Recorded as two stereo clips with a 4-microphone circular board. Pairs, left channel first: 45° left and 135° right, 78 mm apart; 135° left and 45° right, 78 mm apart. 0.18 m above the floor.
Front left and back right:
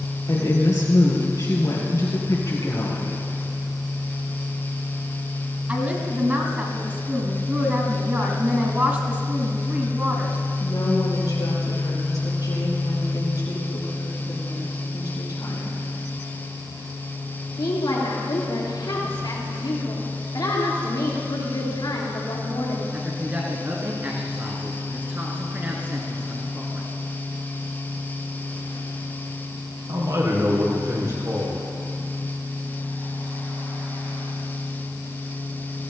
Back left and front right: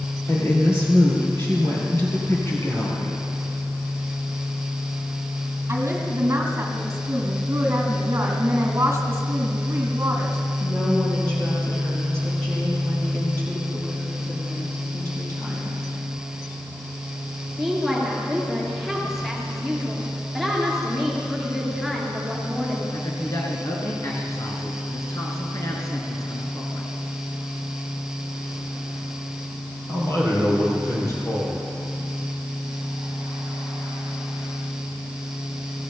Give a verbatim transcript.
and in this mood she went into the picture gallery. I lifted the mouse out with a spoon and threw it out in the yard, and then I washed the spoon in three waters. No one interrupted her until Jane went into the wicker pavilion and retired. Seems like I'm twinkling half as fast as usual, but I must have made a pretty good time for what morning. After conducting opening exercises, Miss Thompson pronounced sentence on the floor. How am I to know what the thing is called?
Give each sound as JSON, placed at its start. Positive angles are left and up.
{"t": 0.3, "sound": "a woman speaking", "azimuth_deg": 85, "distance_m": 4.0}
{"t": 5.7, "sound": "a woman speaking", "azimuth_deg": -80, "distance_m": 2.0}
{"t": 10.6, "sound": "a woman speaking", "azimuth_deg": 60, "distance_m": 4.5}
{"t": 17.6, "sound": "a woman speaking", "azimuth_deg": 50, "distance_m": 3.0}
{"t": 22.9, "sound": "a woman speaking", "azimuth_deg": 165, "distance_m": 1.9}
{"t": 29.9, "sound": "a man speaking", "azimuth_deg": -175, "distance_m": 4.5}